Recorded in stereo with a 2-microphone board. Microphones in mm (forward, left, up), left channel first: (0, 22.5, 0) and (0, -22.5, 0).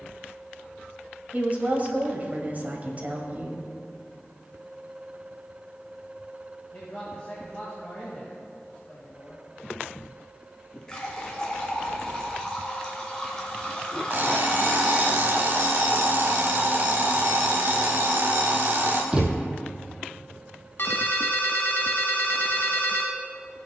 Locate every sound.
1.3 s a woman speaking: 40° right (ahead or behind), 1.5 m
6.7 s a man speaking: 30° left (ahead or behind), 4 m
10.9 s a running tap: 20° left (ahead or behind), 2 m
14.1 s an alarm clock: 50° right (ahead or behind), 1.3 m
19.1 s a thud: 20° right (ahead or behind), 1.5 m
20.8 s a ringtone: 60° left (ahead or behind), 1.2 m